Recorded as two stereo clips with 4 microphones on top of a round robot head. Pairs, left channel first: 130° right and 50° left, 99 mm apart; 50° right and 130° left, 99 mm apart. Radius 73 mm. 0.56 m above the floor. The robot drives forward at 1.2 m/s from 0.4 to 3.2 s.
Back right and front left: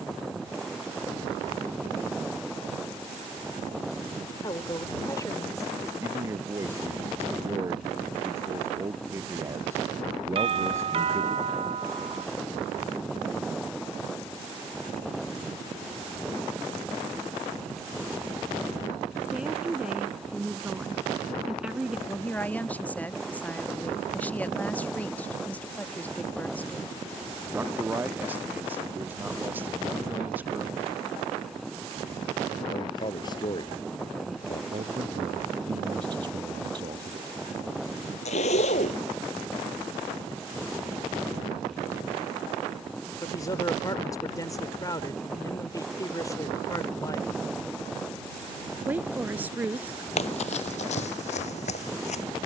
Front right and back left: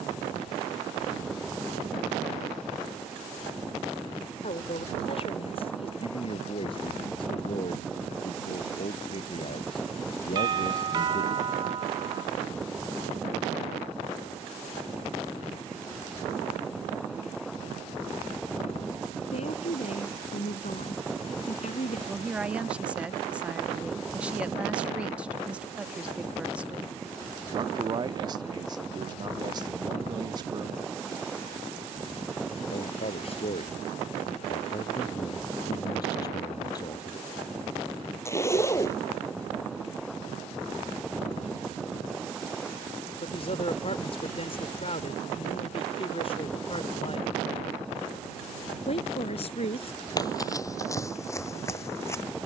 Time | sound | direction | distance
4.4 | a woman speaking | 75° right | ?
6.0 | a man speaking | 15° right | ?
10.3 | a doorbell | 80° left | ?
19.3 | a woman speaking | 30° right | ?
22.1 | a woman speaking | 175° right | ?
27.5 | a man speaking | 115° left | ?
32.7 | a man speaking | 80° right | ?
34.7 | a man speaking | 5° left | ?
38.2 | a zipper | 115° right | ?
43.2 | a man speaking | 75° right | ?
48.9 | a woman speaking | 20° right | ?
50.2 | running footsteps | 105° right | ?